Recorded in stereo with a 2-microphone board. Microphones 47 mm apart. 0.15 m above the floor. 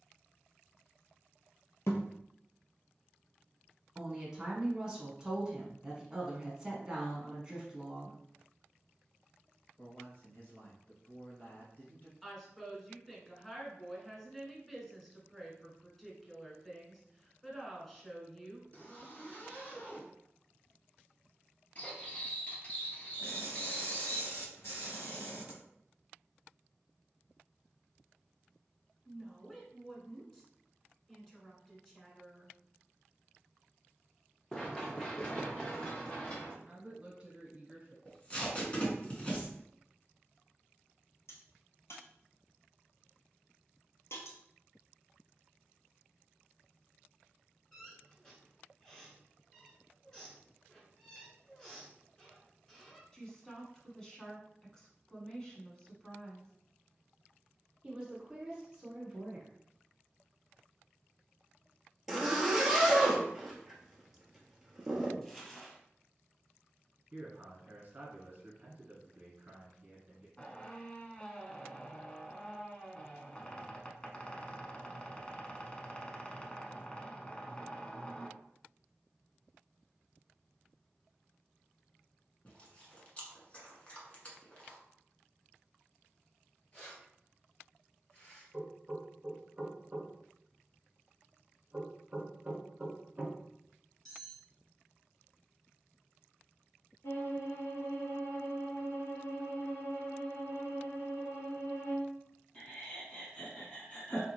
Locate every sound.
1.9 s a thud: 75° left (ahead or behind), 0.7 m
4.0 s a woman speaking: 15° right (ahead or behind), 1.1 m
9.8 s a man speaking: 40° left (ahead or behind), 1.9 m
12.2 s a woman speaking: 5° left (ahead or behind), 1.2 m
18.7 s a zipper: 35° left (ahead or behind), 1.1 m
21.8 s cutlery clinking: 30° left (ahead or behind), 1.7 m
23.2 s crushing: 85° left, 1.8 m
29.1 s a woman speaking: 10° left (ahead or behind), 1.3 m
34.5 s running footsteps: 10° left (ahead or behind), 0.7 m; by 36.5 s 30° left (ahead or behind), 1.7 m
36.6 s a woman speaking: 25° right (ahead or behind), 1.1 m
38.0 s tape being pulled: 25° left (ahead or behind), 1.1 m
41.3 s a crack: 75° left (ahead or behind), 1.0 m
47.7 s a squeak: 15° left (ahead or behind), 1.3 m
53.1 s a woman speaking: 10° left (ahead or behind), 1.1 m
57.8 s a woman speaking: 10° right (ahead or behind), 1.2 m
62.1 s a zipper: 5° right (ahead or behind), 1.1 m
65.2 s crumpling: 5° left (ahead or behind), 1.3 m
67.1 s a man speaking: 40° right (ahead or behind), 1.4 m
70.4 s a squeak: 25° left (ahead or behind), 0.6 m
82.5 s chewing: 30° left (ahead or behind), 1.1 m
86.7 s keys jangling: 35° left (ahead or behind), 2 m
88.5 s knocking: 30° right (ahead or behind), 1.2 m
94.0 s cutlery clinking: 10° left (ahead or behind), 1.1 m
97.0 s a violin: 70° left (ahead or behind), 1.1 m
102.5 s laughter: 25° left (ahead or behind), 1.2 m